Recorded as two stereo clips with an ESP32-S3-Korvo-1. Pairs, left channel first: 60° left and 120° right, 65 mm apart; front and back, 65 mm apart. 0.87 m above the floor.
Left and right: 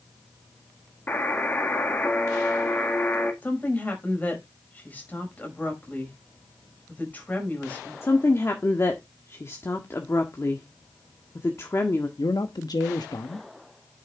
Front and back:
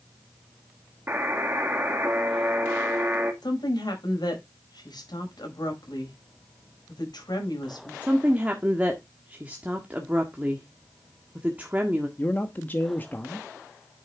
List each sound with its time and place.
1.1 s a buzzer: 125° left, 2.0 m
3.4 s a woman speaking: 5° right, 5 m
8.0 s a woman speaking: 110° left, 1.5 m
12.2 s a man speaking: 60° left, 1.0 m